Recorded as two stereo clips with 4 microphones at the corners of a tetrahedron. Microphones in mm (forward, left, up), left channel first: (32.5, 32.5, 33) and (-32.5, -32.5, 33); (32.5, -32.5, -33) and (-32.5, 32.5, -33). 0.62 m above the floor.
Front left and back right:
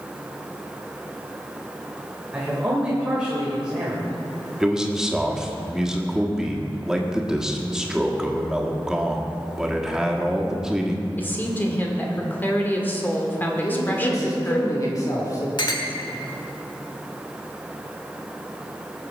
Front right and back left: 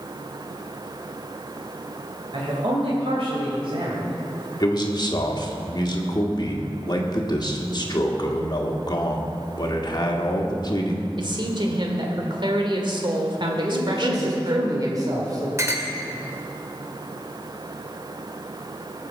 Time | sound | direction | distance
2.3 | a man speaking | 145° left | 2.5 m
4.6 | a man speaking | 55° right | 1.5 m
11.2 | a woman speaking | 115° left | 1.8 m
13.6 | a man speaking | 95° left | 1.9 m
15.6 | a clink | 80° left | 1.3 m